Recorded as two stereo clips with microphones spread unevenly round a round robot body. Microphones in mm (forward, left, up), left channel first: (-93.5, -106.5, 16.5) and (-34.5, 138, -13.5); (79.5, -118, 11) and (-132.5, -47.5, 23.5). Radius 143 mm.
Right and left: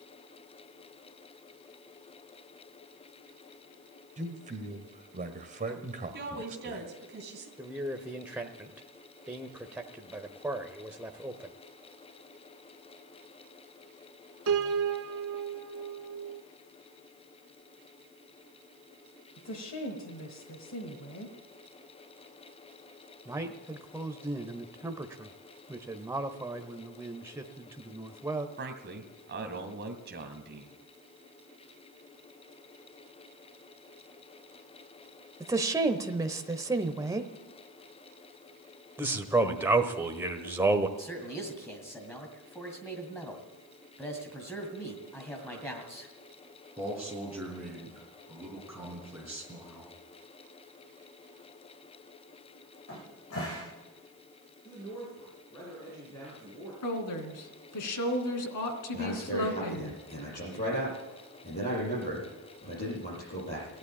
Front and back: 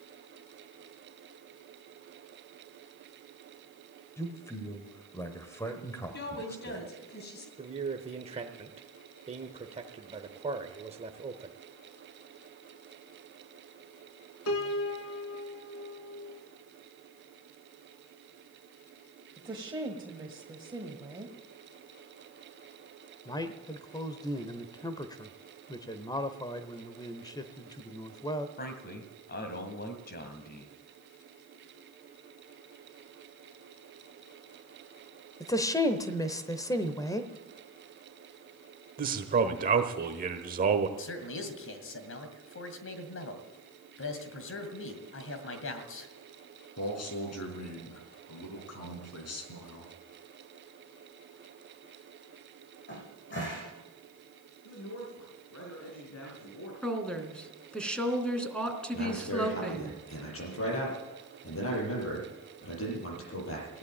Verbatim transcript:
You feel like a frightened cop. She always does, because she's... The rear of the entrapment, being protected by the quarry, was left open. It's a shame to miss this anyway. Night had closed in, and the temperature, which had modified when the wind shifted to the northwest. Frankly, I don't like John D. It's a shame to miss this anyway. This is probably doubtful, yet it is all what... It certainly is a can, said Malik, for it's made of metal. But as to preserved meat, I have my doubts. Ball soldier Reed, a little commonplace smile. Shoulders. The shoulders ought to be sloping. And I jumped right out. And then I remembered I didn't want to go back.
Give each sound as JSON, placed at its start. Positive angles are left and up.
{"t": 4.2, "sound": "a man speaking", "azimuth_deg": 50, "distance_m": 1.5}
{"t": 6.1, "sound": "a woman speaking", "azimuth_deg": 25, "distance_m": 3.0}
{"t": 7.6, "sound": "a man speaking", "azimuth_deg": 140, "distance_m": 0.9}
{"t": 14.5, "sound": "a piano", "azimuth_deg": 30, "distance_m": 0.8}
{"t": 19.4, "sound": "a woman speaking", "azimuth_deg": -130, "distance_m": 1.8}
{"t": 23.2, "sound": "a man speaking", "azimuth_deg": 20, "distance_m": 0.9}
{"t": 28.6, "sound": "a man speaking", "azimuth_deg": 30, "distance_m": 1.9}
{"t": 35.4, "sound": "a woman speaking", "azimuth_deg": 30, "distance_m": 0.9}
{"t": 39.0, "sound": "a man speaking", "azimuth_deg": 145, "distance_m": 1.3}
{"t": 41.0, "sound": "a man speaking", "azimuth_deg": -20, "distance_m": 2.0}
{"t": 46.8, "sound": "a man speaking", "azimuth_deg": -10, "distance_m": 5.0}
{"t": 52.9, "sound": "a cupboard door", "azimuth_deg": -55, "distance_m": 8.0}
{"t": 54.6, "sound": "a man speaking", "azimuth_deg": -25, "distance_m": 4.5}
{"t": 56.8, "sound": "a woman speaking", "azimuth_deg": -105, "distance_m": 3.5}
{"t": 58.9, "sound": "a man speaking", "azimuth_deg": -40, "distance_m": 7.5}